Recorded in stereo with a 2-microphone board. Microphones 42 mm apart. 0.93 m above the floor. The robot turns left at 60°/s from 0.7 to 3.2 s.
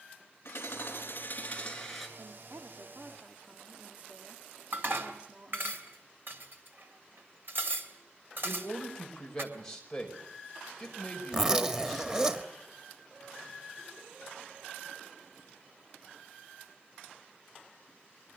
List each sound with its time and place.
0.5 s hammering: 80° left, 3.5 m; by 2.1 s straight ahead, 3.5 m
2.2 s a woman speaking: 85° right, 2 m; by 5.7 s 145° right, 2 m
4.7 s dishes clattering: 60° right (ahead or behind), 2.5 m
8.4 s a man speaking: 15° left (ahead or behind), 5.5 m
11.3 s a zipper: 20° right (ahead or behind), 1.8 m